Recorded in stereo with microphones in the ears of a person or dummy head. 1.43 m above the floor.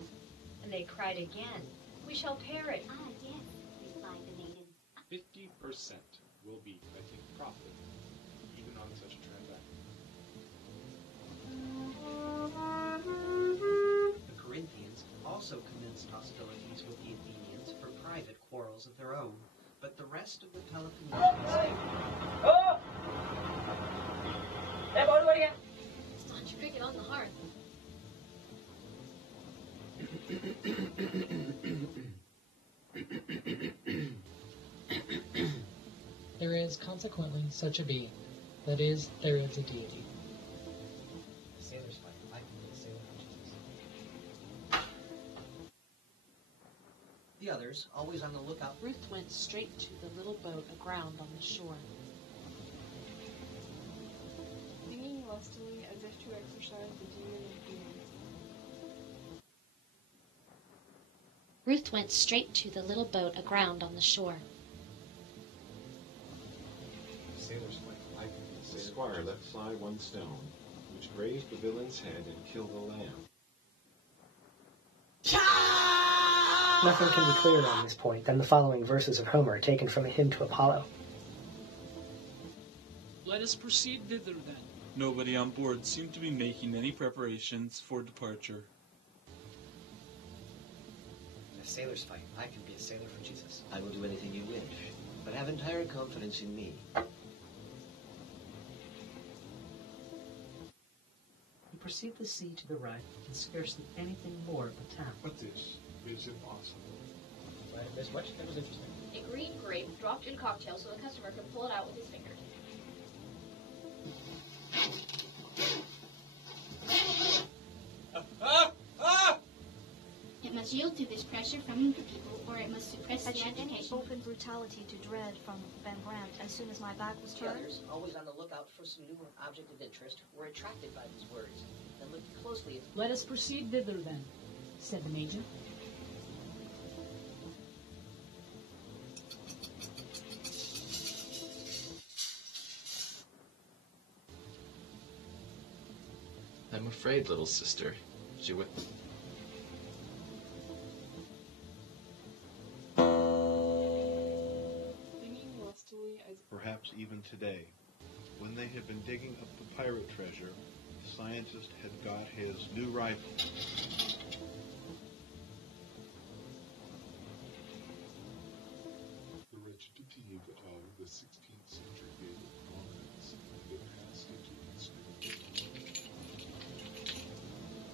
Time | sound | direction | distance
0.6 | a woman speaking | centre (ahead or behind) | 3 m
2.9 | a woman speaking | 10° left (ahead or behind) | 1.5 m
5.1 | a man speaking | 30° right (ahead or behind) | 3 m
11.5 | a flute | 15° left (ahead or behind) | 0.7 m
14.3 | a man speaking | 25° right (ahead or behind) | 3 m
21.1 | a shout | 10° right (ahead or behind) | 1.7 m
26.2 | a woman speaking | 75° right (ahead or behind) | 0.9 m
30.0 | a cough | 25° right (ahead or behind) | 2.5 m
36.4 | a man speaking | 20° left (ahead or behind) | 0.8 m
41.5 | a man speaking | 10° left (ahead or behind) | 2 m
44.7 | a door slam | 25° right (ahead or behind) | 2.5 m
47.4 | a man speaking | 45° right (ahead or behind) | 1.4 m
48.8 | a woman speaking | 15° right (ahead or behind) | 0.8 m
54.9 | a woman speaking | 5° right (ahead or behind) | 1.5 m
61.7 | a woman speaking | 45° right (ahead or behind) | 0.7 m
67.2 | a man speaking | 20° right (ahead or behind) | 2 m
68.7 | a man speaking | 5° right (ahead or behind) | 1.2 m
75.2 | a scream | 5° right (ahead or behind) | 2.5 m
76.8 | a man speaking | 15° right (ahead or behind) | 1.0 m
83.2 | a woman speaking | 65° right (ahead or behind) | 0.6 m
85.0 | a man speaking | 50° right (ahead or behind) | 0.6 m
91.5 | a man speaking | 40° right (ahead or behind) | 1.3 m
93.7 | a man speaking | 10° left (ahead or behind) | 1.1 m
97.0 | a thud | 15° right (ahead or behind) | 3.5 m
101.7 | a man speaking | 5° right (ahead or behind) | 2.5 m
105.2 | a man speaking | 15° right (ahead or behind) | 2.5 m
107.6 | a man speaking | 30° left (ahead or behind) | 1.3 m
109.1 | a woman speaking | 10° left (ahead or behind) | 2.5 m
114.0 | a zipper | 15° left (ahead or behind) | 0.7 m
118.2 | a scream | 30° right (ahead or behind) | 1.9 m
120.4 | a woman speaking | 35° right (ahead or behind) | 2 m
123.2 | a woman speaking | 10° left (ahead or behind) | 0.9 m
127.4 | a man speaking | 20° right (ahead or behind) | 2.5 m
132.9 | a woman speaking | 10° right (ahead or behind) | 0.7 m
139.2 | scissors | 10° left (ahead or behind) | 2.5 m
140.5 | cutlery clinking | centre (ahead or behind) | 2 m
146.7 | a man speaking | 65° right (ahead or behind) | 0.7 m
148.8 | a snare drum | 10° left (ahead or behind) | 0.7 m
153.0 | a guitar | 50° left (ahead or behind) | 0.6 m
155.2 | a woman speaking | 40° right (ahead or behind) | 1.9 m
156.5 | a man speaking | 40° left (ahead or behind) | 0.7 m
163.4 | a dropped coin | centre (ahead or behind) | 3 m
169.5 | a man speaking | 30° right (ahead or behind) | 3 m
175.2 | keys jangling | 5° right (ahead or behind) | 0.6 m